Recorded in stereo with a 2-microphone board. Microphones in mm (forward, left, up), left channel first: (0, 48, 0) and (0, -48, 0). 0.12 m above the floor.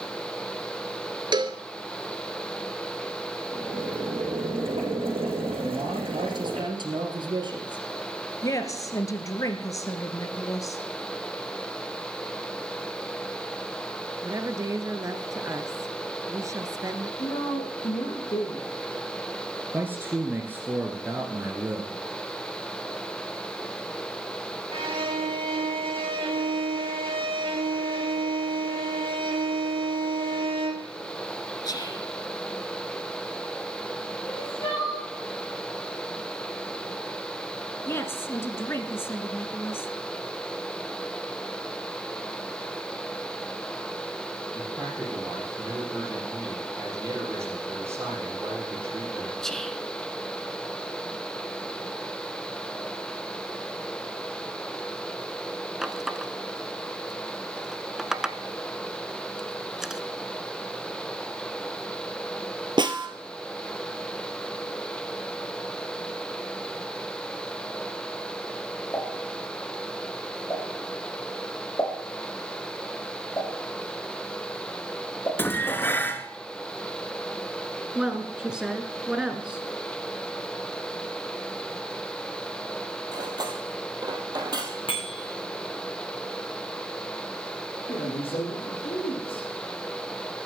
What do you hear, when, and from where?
1.3 s a cowbell: 55° right (ahead or behind), 0.9 m
3.5 s boiling: 75° right (ahead or behind), 6 m
5.6 s a man speaking: 55° right (ahead or behind), 2.5 m
8.4 s a woman speaking: 35° left (ahead or behind), 1.8 m
14.2 s a woman speaking: 35° right (ahead or behind), 1.4 m
17.2 s a woman speaking: 75° left (ahead or behind), 5.5 m
19.7 s a man speaking: 20° right (ahead or behind), 1.6 m
24.7 s a violin: 80° right, 2.5 m
31.6 s whispering: 45° left (ahead or behind), 1.8 m
34.2 s crying: 35° left (ahead or behind), 8 m
37.9 s a woman speaking: 25° left (ahead or behind), 1.1 m
44.5 s a man speaking: 25° right (ahead or behind), 4 m
49.4 s whispering: 5° left (ahead or behind), 1.1 m
55.8 s a running tap: 5° right (ahead or behind), 0.7 m
62.8 s a snare drum: 55° right (ahead or behind), 1.3 m
68.9 s a pop: 30° left (ahead or behind), 5.5 m
75.4 s dishes clattering: 20° left (ahead or behind), 0.9 m
78.0 s a woman speaking: 10° right (ahead or behind), 1.5 m
83.1 s cutlery clinking: 50° right (ahead or behind), 2.5 m
84.9 s a bicycle bell: 65° left (ahead or behind), 7 m
87.9 s a man speaking: 70° left (ahead or behind), 7.5 m